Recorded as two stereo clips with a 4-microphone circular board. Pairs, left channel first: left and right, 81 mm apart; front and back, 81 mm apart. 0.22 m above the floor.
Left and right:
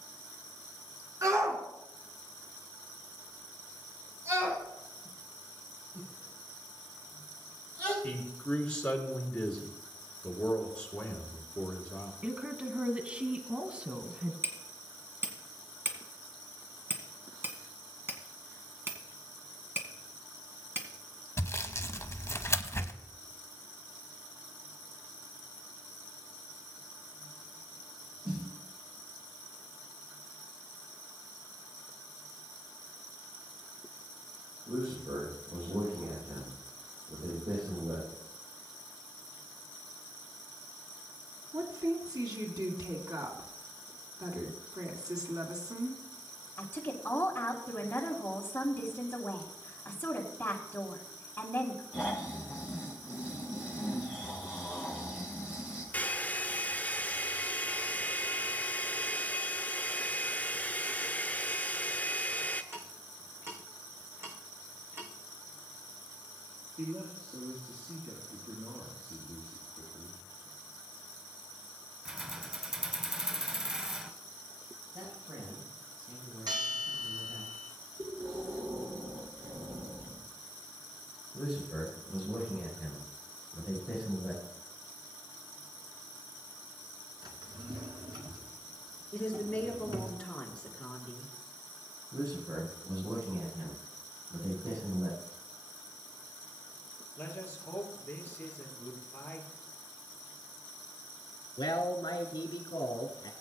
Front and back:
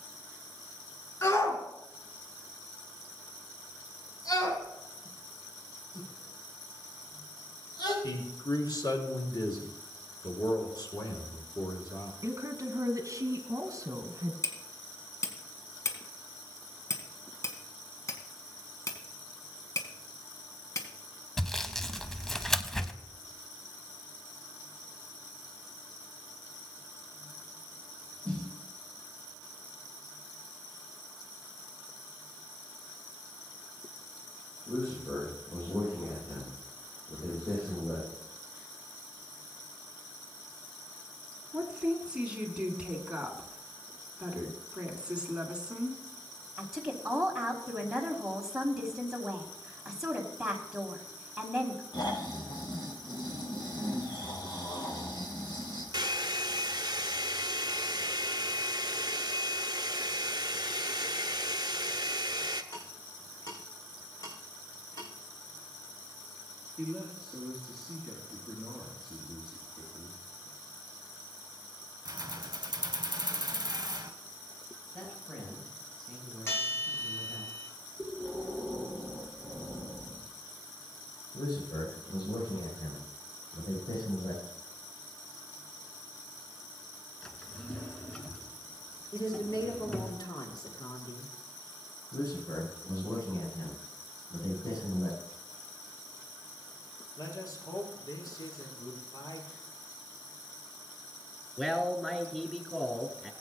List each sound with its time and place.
1.2 s a shout: 50° right, 3 m; by 7.9 s 30° right, 6.5 m
8.0 s a man speaking: 15° left, 3 m
12.2 s a woman speaking: 155° right, 1.6 m
14.4 s hammering: 35° right, 1.8 m
21.4 s sawing: 80° left, 0.7 m
28.2 s a snare drum: 80° right, 4.5 m
34.7 s a man speaking: 75° right, 7.5 m
41.5 s a woman speaking: 110° right, 2.5 m
46.6 s a woman speaking: 100° left, 1.2 m
51.9 s snoring: 10° right, 5.5 m
55.9 s a hair dryer: 160° left, 0.7 m
62.7 s ticking: 35° right, 4 m
66.8 s a man speaking: 90° right, 3 m
72.0 s keys jangling: 165° right, 1.2 m
74.9 s a man speaking: 80° right, 6 m
76.5 s a bell: 60° right, 1.7 m
78.0 s breathing: 60° right, 4.5 m
81.3 s a man speaking: straight ahead, 4 m
87.2 s a drawer: 80° right, 1.4 m
89.1 s a woman speaking: 15° left, 3 m
92.1 s a man speaking: 45° right, 5.5 m
97.2 s a man speaking: 25° left, 4 m
101.6 s a man speaking: 80° left, 3 m